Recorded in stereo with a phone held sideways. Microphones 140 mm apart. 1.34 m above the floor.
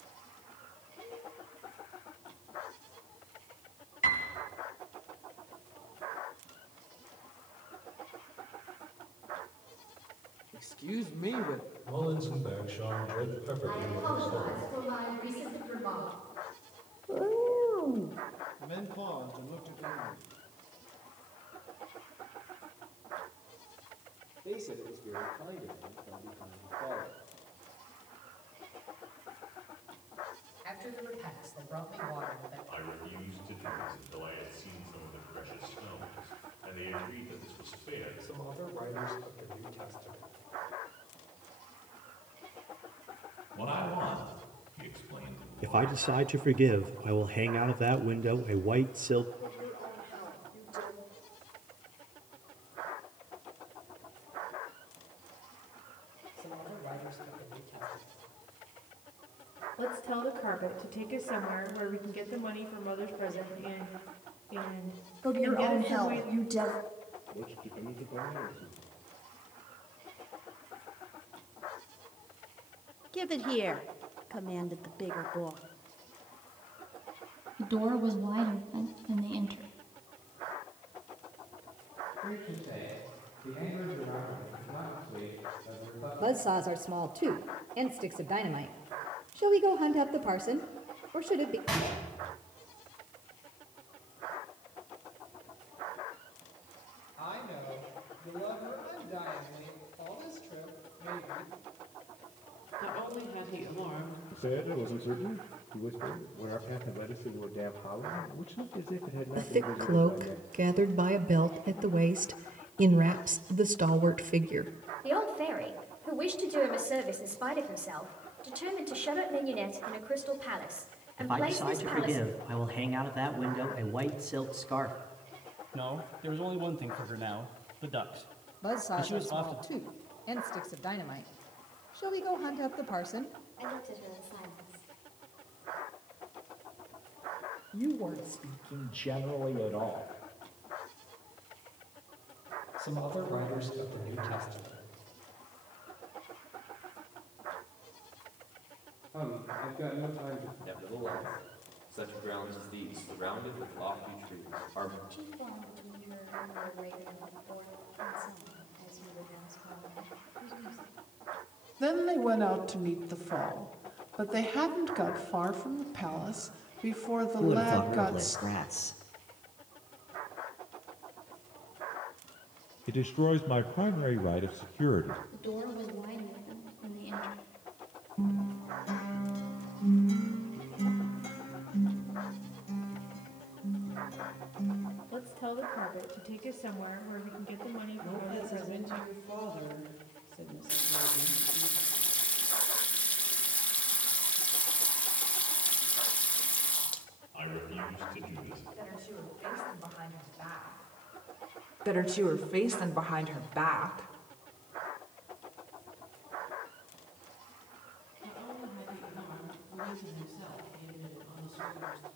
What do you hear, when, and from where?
1.0 s a cowbell: 15° left (ahead or behind), 9.5 m
4.0 s a piano: 70° left (ahead or behind), 3.5 m
10.5 s a woman speaking: 25° left (ahead or behind), 1.5 m
11.8 s a man speaking: 5° left (ahead or behind), 7.5 m
13.7 s a woman speaking: 20° left (ahead or behind), 7 m
17.1 s a cat meowing: 5° left (ahead or behind), 1.1 m
18.6 s a man speaking: 50° left (ahead or behind), 2 m
24.4 s a man speaking: 20° right (ahead or behind), 4 m
30.6 s a man speaking: 5° right (ahead or behind), 6.5 m
32.7 s a man speaking: 40° left (ahead or behind), 8 m
38.2 s a man speaking: 25° left (ahead or behind), 4.5 m
43.5 s a man speaking: 80° left, 7.5 m
45.6 s a man speaking: 70° right (ahead or behind), 0.6 m
49.4 s a woman speaking: 80° left, 4 m
56.4 s a man speaking: 75° left (ahead or behind), 5.5 m
59.8 s a woman speaking: 65° left (ahead or behind), 3 m
65.2 s a woman speaking: 5° left (ahead or behind), 3 m
67.3 s a man speaking: 65° left (ahead or behind), 2.0 m
73.1 s a woman speaking: 5° left (ahead or behind), 0.8 m
77.6 s a woman speaking: 25° right (ahead or behind), 2.5 m
82.2 s a man speaking: 40° left (ahead or behind), 7.5 m
86.2 s a woman speaking: 40° right (ahead or behind), 0.9 m
91.7 s knocking: centre (ahead or behind), 9 m
97.2 s a woman speaking: 55° left (ahead or behind), 6.5 m
102.8 s a woman speaking: 60° left (ahead or behind), 4 m
104.3 s a man speaking: 50° left (ahead or behind), 1.3 m
109.3 s a woman speaking: 70° right (ahead or behind), 0.7 m
115.0 s a man speaking: 10° right (ahead or behind), 2.5 m
121.2 s a man speaking: 5° right (ahead or behind), 2 m
125.7 s a man speaking: 30° right (ahead or behind), 1.2 m
128.6 s a woman speaking: 25° left (ahead or behind), 1.1 m
133.6 s a woman speaking: 60° left (ahead or behind), 5 m
137.7 s a man speaking: 10° left (ahead or behind), 2.0 m
142.8 s a man speaking: 50° left (ahead or behind), 8 m
149.1 s a man speaking: 20° right (ahead or behind), 4.5 m
150.6 s a man speaking: 35° left (ahead or behind), 4 m
155.0 s a woman speaking: 80° left, 6.5 m
161.8 s a woman speaking: centre (ahead or behind), 2 m
167.4 s a man speaking: 50° left (ahead or behind), 1.3 m
172.9 s a man speaking: 60° left (ahead or behind), 0.5 m
175.3 s a woman speaking: 85° left, 4.5 m
178.2 s a guitar: 45° left (ahead or behind), 6 m
185.1 s a woman speaking: 55° left (ahead or behind), 2 m
188.0 s a woman speaking: 65° left (ahead or behind), 6.5 m
190.7 s a running tap: 10° left (ahead or behind), 0.7 m
197.3 s a man speaking: 80° left, 10 m
198.8 s a woman speaking: 10° left (ahead or behind), 7 m
201.8 s a woman speaking: centre (ahead or behind), 1.5 m
208.2 s a woman speaking: 50° left (ahead or behind), 9 m